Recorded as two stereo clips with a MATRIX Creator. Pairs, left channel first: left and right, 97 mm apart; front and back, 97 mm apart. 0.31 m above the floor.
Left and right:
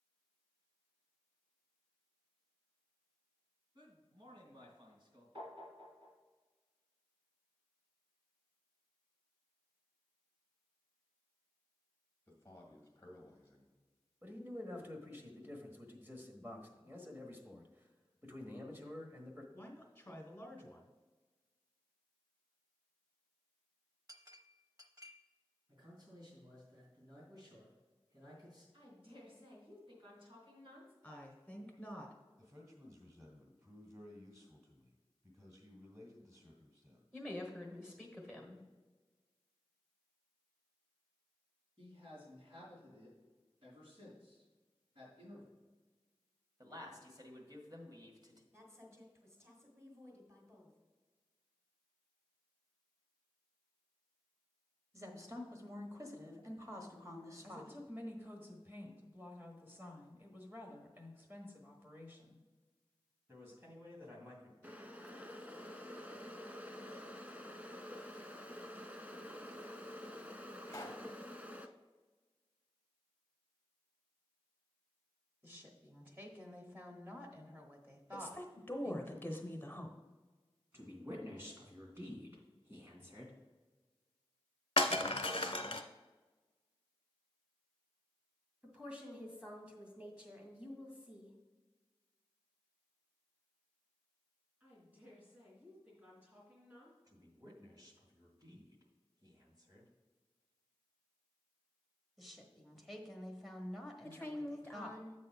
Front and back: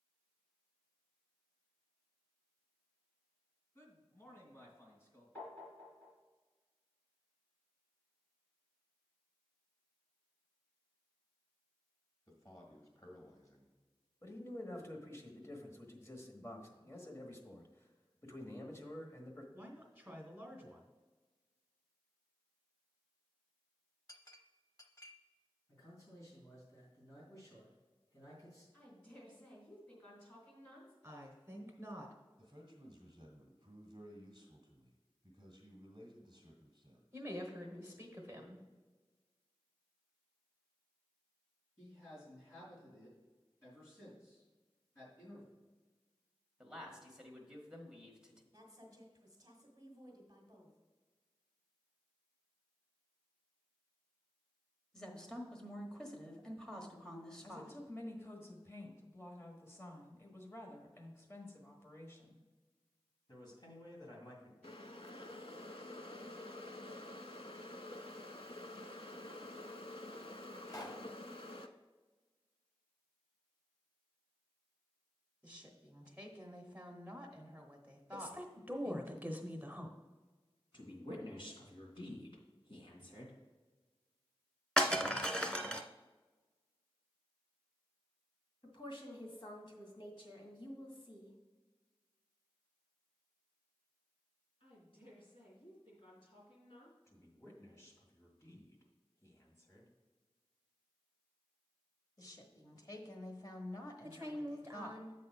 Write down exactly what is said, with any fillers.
Good morning, my fine skull. The thought is paralyzing. But he knew enough to appreciate the difference which exists in boxing, as in every sport, between the amateur and the... Why not try the large one? My consolation was that the night was short, and I could... I dare say, you think I'm talking nonsense? I think not. The Frenchman's resentment proved very useful to me, because he related the circumstance. You may have heard me speak of him. He has inhabited it ever since, at intervals. At last, he said he would give them leave to... That subject was tacitly avoided by both. Zebstump was more inquisitive and paused upon this spot. As it took many coats of paint to blot out the sign, it was rather an expensive operation. There was any way that I might... The ship being taken, they found not in her what they thought. It's that door that gives me the hump. To be witness of your deed, he answered. Proportion his song to his nature, and you will see. I dare say you think I'm talking nonsense. To be witness of your deed, he answered. The ship being taken, they found not in her what they thought. The train moved on.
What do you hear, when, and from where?
3.8 s a man speaking: 60° right, 2.5 m
5.3 s tapping: 70° right, 3 m
12.3 s a man speaking: 40° left, 2 m
14.2 s a man speaking: 40° right, 1.2 m
19.5 s a man speaking: 130° left, 1.2 m
24.1 s a clink: 45° right, 0.7 m
25.7 s a man speaking: 50° right, 3 m
28.7 s a woman speaking: 75° right, 3.5 m
31.0 s a woman speaking: 155° left, 1.3 m
32.4 s a man speaking: 145° right, 1.9 m
37.1 s a woman speaking: 155° right, 1.4 m
41.8 s a man speaking: 60° right, 3.5 m
46.6 s a man speaking: 100° right, 1.4 m
48.5 s a woman speaking: 140° right, 1.7 m
54.9 s a woman speaking: 80° right, 1.3 m
57.4 s a woman speaking: 40° right, 1.4 m
63.3 s a man speaking: 30° right, 2.5 m
64.6 s boiling: 15° right, 0.5 m
70.7 s a pop: 40° left, 1.1 m
75.4 s a woman speaking: 125° right, 0.9 m
78.1 s a woman speaking: 130° left, 0.9 m
80.7 s a woman speaking: 25° right, 2.5 m
84.8 s breaking glass: 80° left, 0.7 m
88.6 s a woman speaking: 15° right, 2.0 m
94.6 s a woman speaking: 20° right, 3 m
97.1 s a woman speaking: 50° right, 2 m
102.2 s a woman speaking: straight ahead, 1.2 m
104.0 s a woman speaking: 160° left, 0.9 m